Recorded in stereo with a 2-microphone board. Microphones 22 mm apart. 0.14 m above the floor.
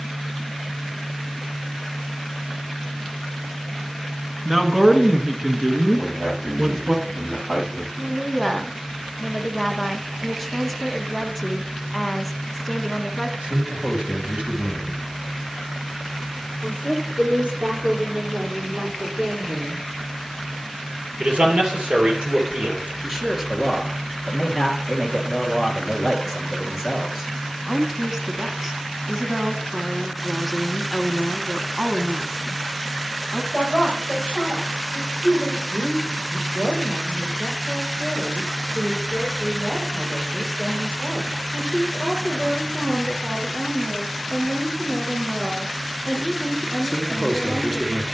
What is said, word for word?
Now gardening he can do. What happened What what in the hyper? Hallelujah. Name of the rabbi, and the transfer of gravity as standing on the right. Turn the hose down just a minute. And put the leaves back over the running once again. It is unnecessary to appeal. Be sure it's the law, but mayhap they may get no law but no lights unto themselves. On taste the best. Isabel, Clara, Rosalind, Eleanor were all in unison. Up that rock, that child, it's too late to do. Extraordinary has just transferred to insert a red publicist than herself. And she is also very fond of all the animals, and learning to know them well, and even to understand.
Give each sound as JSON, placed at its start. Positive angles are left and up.
{"t": 4.5, "sound": "a man speaking", "side_deg": -15, "distance_m": 1.5}
{"t": 6.0, "sound": "a man speaking", "side_deg": -35, "distance_m": 6.5}
{"t": 8.0, "sound": "a woman speaking", "side_deg": 10, "distance_m": 1.1}
{"t": 13.4, "sound": "a man speaking", "side_deg": -55, "distance_m": 1.8}
{"t": 16.6, "sound": "a woman speaking", "side_deg": -50, "distance_m": 4.0}
{"t": 21.2, "sound": "a man speaking", "side_deg": -50, "distance_m": 2.5}
{"t": 23.0, "sound": "a man speaking", "side_deg": -5, "distance_m": 2.5}
{"t": 27.7, "sound": "a woman speaking", "side_deg": -20, "distance_m": 1.1}
{"t": 33.5, "sound": "a woman speaking", "side_deg": -60, "distance_m": 4.5}
{"t": 35.7, "sound": "a woman speaking", "side_deg": -50, "distance_m": 5.5}
{"t": 41.5, "sound": "a woman speaking", "side_deg": -10, "distance_m": 4.0}
{"t": 46.8, "sound": "a man speaking", "side_deg": -30, "distance_m": 1.5}